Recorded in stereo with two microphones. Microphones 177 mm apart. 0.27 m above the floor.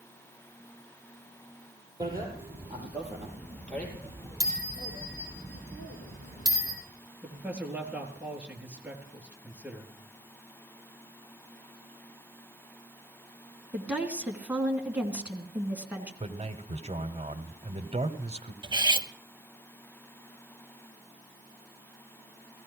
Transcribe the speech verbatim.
Further, um, go for it. Ready? The professor left off polishing his spectacles to consider. The dice had fallen against him in this venture. But night was drawing on, and the darkness grew.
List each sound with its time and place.
2.0 s a bicycle bell: 20° right (ahead or behind), 6 m; by 6.7 s 50° left (ahead or behind), 6.5 m
7.2 s a man speaking: 5° right (ahead or behind), 4 m
13.7 s a woman speaking: 10° right (ahead or behind), 3 m
16.2 s a man speaking: 35° right (ahead or behind), 1.3 m
18.6 s cutlery clinking: 25° right (ahead or behind), 0.8 m